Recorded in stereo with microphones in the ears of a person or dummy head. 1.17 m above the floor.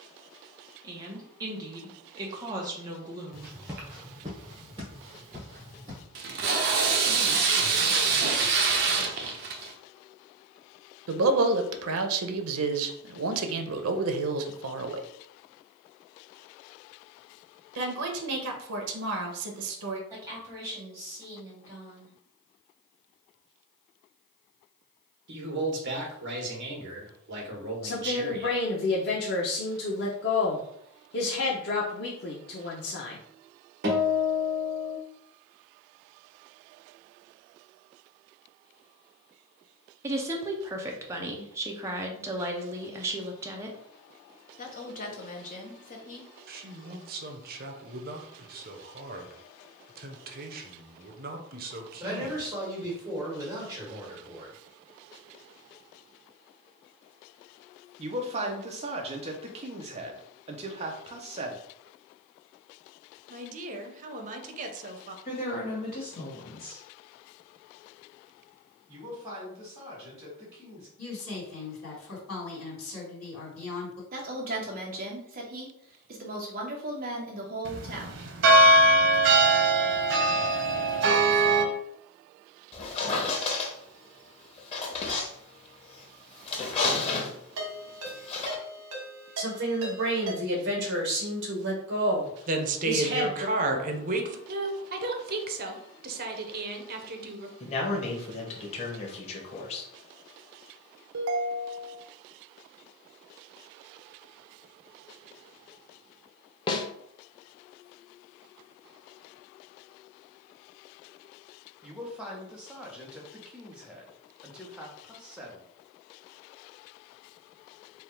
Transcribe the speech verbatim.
And, indeed, it caused no gloom. Bilboa left the proud city of Ziz and once again rode over the hills and far away. But I'm going to make up for it tomorrow, said the stork, like apparitions seen at dawn. He who holds back rising anger, like a rolling Something chariot. In the brain of the adventurer seemed to let go. His head dropped weakly to one side. It is simply perfect, Bunny, she cried delightedly as she looked at it. That old gentleman, Jim, said he. She wants some chap would not be so hard. The temptation would not be so keen. But I never saw you before without your mortarboard. You will find the sergeant at the King's Head until half past seven. My dear, how am I to get so far? For there are no medicinal ones. You will find the sergeant at the King's... You say things that for folly and absurdity are beyond... That old gentleman, Jim, said he, is the most wonderful man in the whole town. Something in the brain of the adventurer seemed to let go. Then stay His in your car and wait for... No, I don't think so, decided Anne after due... It now remained for them to determine their future course. You will find the sergeant at the King's Head until half past seven.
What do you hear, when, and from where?
0.8 s a woman speaking: 25° right (ahead or behind), 1.0 m
3.3 s footsteps: 5° right (ahead or behind), 1.2 m; by 6.0 s 20° right (ahead or behind), 1.6 m
6.2 s tape being pulled: 55° right (ahead or behind), 0.6 m
11.1 s a man speaking: 80° right, 0.6 m
17.8 s a woman speaking: 85° right, 0.9 m
20.1 s a woman speaking: 20° right (ahead or behind), 1.8 m
25.3 s a man speaking: 60° right (ahead or behind), 1.2 m
27.8 s a woman speaking: 55° left (ahead or behind), 0.7 m
33.8 s a guitar: 55° right (ahead or behind), 1.3 m
40.0 s a woman speaking: 15° right (ahead or behind), 0.6 m
44.6 s a woman speaking: 40° left (ahead or behind), 0.8 m
46.5 s a man speaking: 45° right (ahead or behind), 0.7 m
52.0 s a man speaking: 20° right (ahead or behind), 1.7 m
58.0 s a man speaking: 35° right (ahead or behind), 0.6 m
63.3 s a woman speaking: 40° right (ahead or behind), 0.6 m
65.2 s a woman speaking: 50° left (ahead or behind), 1.4 m
68.9 s a man speaking: 15° right (ahead or behind), 1.8 m
71.0 s a woman speaking: 80° left, 1.9 m
74.1 s a woman speaking: 45° right (ahead or behind), 1.0 m
77.7 s a bell: 60° right (ahead or behind), 0.7 m
82.7 s a squeak: 35° left (ahead or behind), 0.8 m
87.6 s a ringtone: 80° right, 1.3 m
89.4 s a woman speaking: 60° right (ahead or behind), 1.4 m
92.5 s a woman speaking: 40° right (ahead or behind), 0.7 m
94.5 s a woman speaking: 45° right (ahead or behind), 0.7 m
97.6 s a man speaking: 35° left (ahead or behind), 0.9 m
101.1 s a ringtone: 80° right, 0.6 m
106.7 s a snare drum: 25° left (ahead or behind), 0.6 m
111.8 s a man speaking: 5° right (ahead or behind), 0.8 m